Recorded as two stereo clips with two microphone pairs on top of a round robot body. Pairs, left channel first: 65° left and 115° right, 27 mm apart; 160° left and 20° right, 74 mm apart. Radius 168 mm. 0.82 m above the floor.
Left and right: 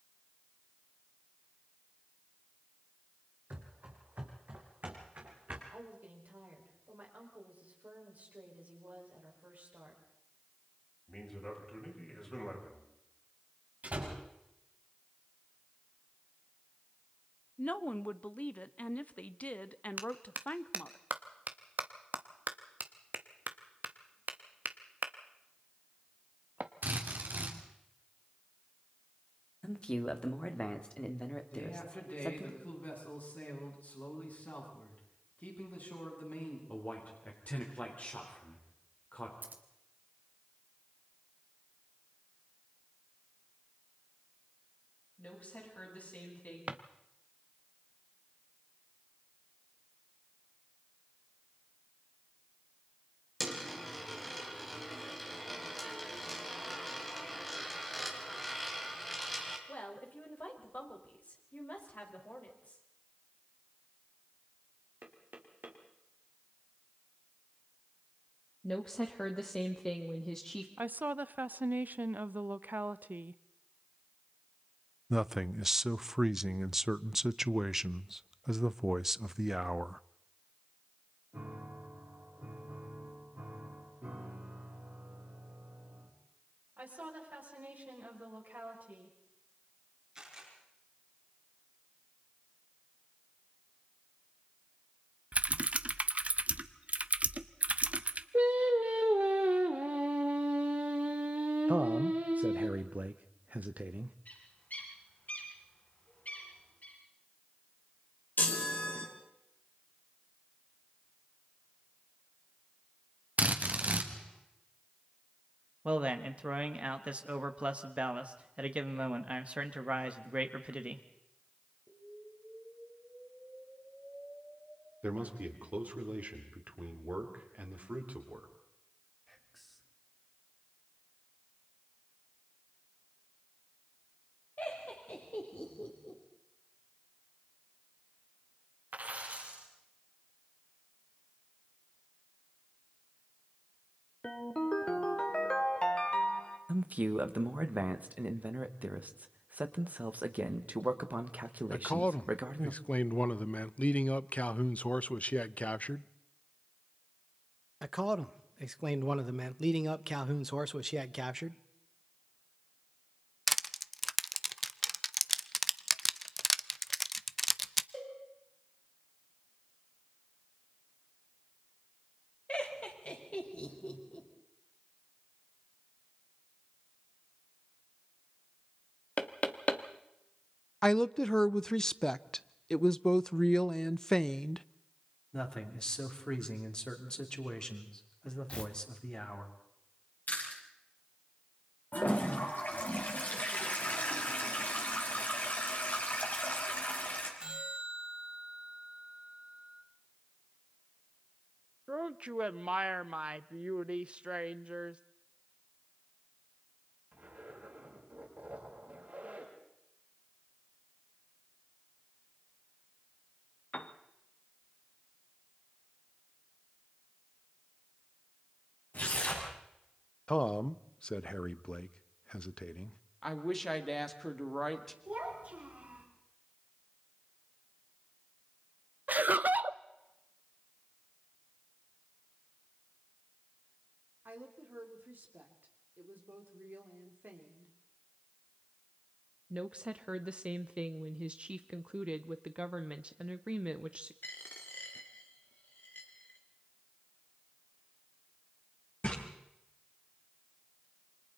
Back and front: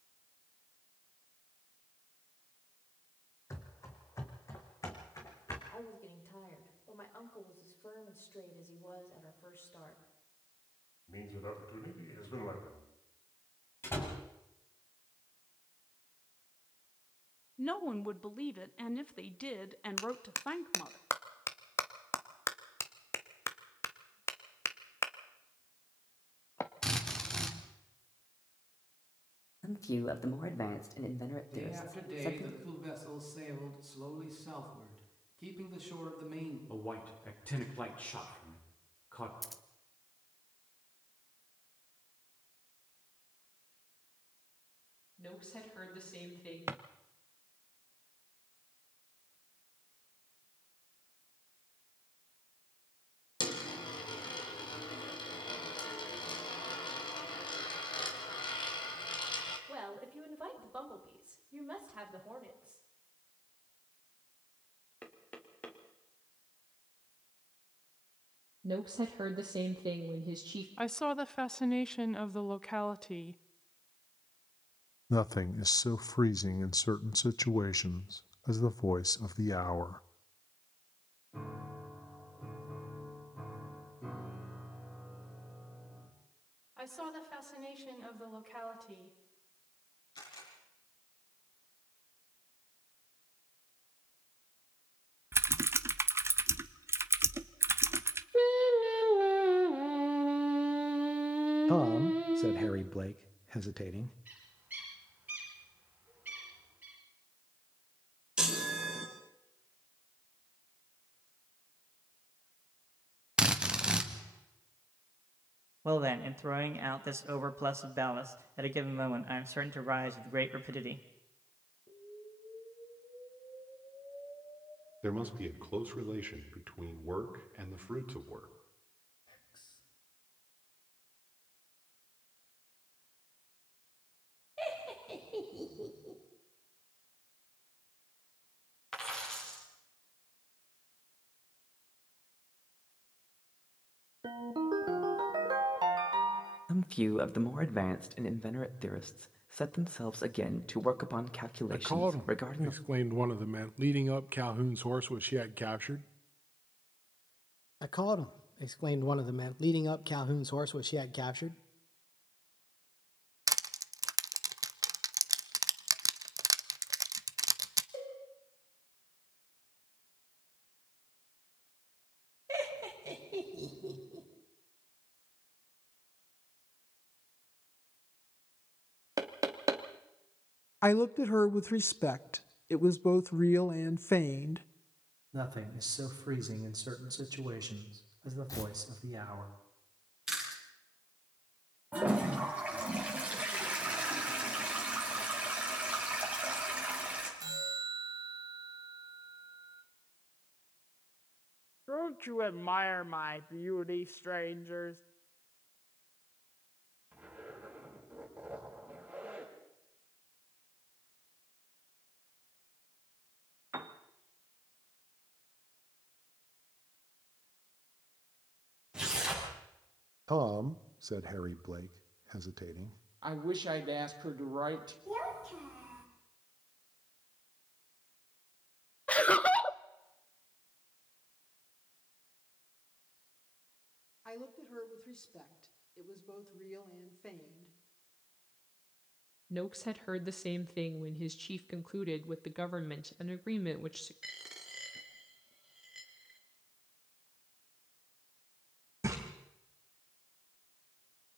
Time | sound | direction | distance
3.5 | running footsteps | 150° right | 1.6 m
5.7 | a woman speaking | 145° right | 5 m
11.1 | a man speaking | 130° left | 7 m
13.8 | a door slam | 145° right | 5.5 m
17.6 | a woman speaking | 85° left | 1.0 m
20.0 | a clap | 145° right | 0.9 m
26.8 | a drill | 115° right | 2.5 m
29.6 | a man speaking | 115° left | 2.0 m
31.5 | a man speaking | 70° left | 8 m
36.7 | a man speaking | 90° left | 4 m
39.4 | scissors | 110° right | 1.0 m
45.2 | a woman speaking | 85° left | 9 m
46.7 | a drawer | 75° right | 0.9 m
53.4 | a dropped coin | 150° left | 2.5 m
59.7 | a woman speaking | 55° left | 4.5 m
65.0 | knocking | 130° right | 2.5 m
68.6 | a woman speaking | 5° right | 1.6 m
70.8 | a woman speaking | 115° right | 0.6 m
75.1 | a man speaking | 160° left | 0.5 m
81.3 | a piano | 115° right | 7 m
86.8 | a woman speaking | 110° right | 6 m
90.2 | a camera shutter | 175° left | 6.5 m
95.3 | typing on a keyboard | 75° right | 0.6 m
98.3 | singing | 90° right | 0.8 m
101.7 | a man speaking | 115° right | 0.9 m
104.2 | a bird | 50° left | 9 m
108.4 | a chime | 60° left | 2.5 m
113.4 | a drill | 95° right | 2 m
115.8 | a man speaking | 70° right | 1.3 m
121.9 | an explosion | 130° left | 5 m
125.0 | a man speaking | 85° right | 3 m
129.3 | whispering | 150° left | 2 m
134.6 | laughter | 70° left | 3 m
138.9 | a dropped coin | 115° right | 7 m
144.2 | a ringtone | 5° left | 1.7 m
146.7 | a man speaking | 125° right | 1.5 m
151.7 | a man speaking | 45° left | 0.7 m
157.8 | a man speaking | 165° left | 0.6 m
163.5 | crushing | 10° right | 0.7 m
167.9 | a cowbell | 135° left | 5 m
172.5 | laughter | 25° left | 5 m
179.2 | knocking | 25° left | 1.1 m
180.8 | a woman speaking | 115° left | 0.6 m
185.3 | a man speaking | 5° left | 3 m
188.5 | tearing paper | 120° left | 1.1 m
190.3 | chewing | 65° left | 7.5 m
191.9 | a toilet flushing | 50° left | 3.5 m
197.4 | a bell | 55° right | 1.2 m
201.9 | a woman speaking | 160° right | 0.8 m
207.1 | a zipper | 90° right | 6.5 m
213.7 | a piano | 30° left | 1.6 m
218.9 | tearing paper | 60° left | 5.5 m
220.3 | a man speaking | 10° left | 0.8 m
223.2 | a woman speaking | 15° right | 2.5 m
225.1 | a child speaking | 100° right | 5 m
229.1 | laughter | 130° right | 0.7 m
234.2 | a woman speaking | 120° right | 2.5 m
239.5 | a woman speaking | 115° right | 1.0 m
244.2 | a dropped coin | 65° left | 1.2 m
249.0 | a splash | 25° left | 3.5 m